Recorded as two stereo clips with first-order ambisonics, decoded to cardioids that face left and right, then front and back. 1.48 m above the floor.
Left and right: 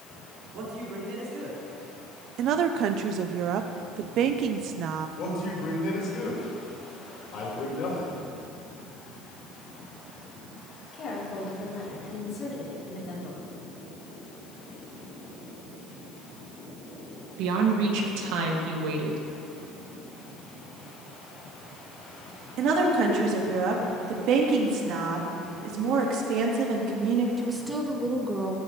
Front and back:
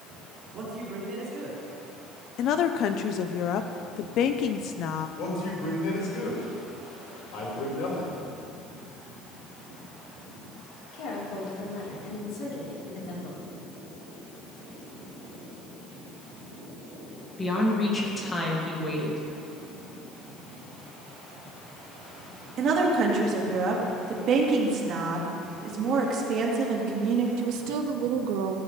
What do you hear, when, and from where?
0.5 s a man speaking: 120° right, 6 m
2.4 s a woman speaking: 45° right, 0.7 m
5.2 s a man speaking: 40° left, 5 m
10.9 s a woman speaking: 30° left, 4 m
17.4 s a woman speaking: 75° right, 2.5 m
22.6 s a woman speaking: 130° right, 2 m
27.4 s a woman speaking: 165° right, 1.6 m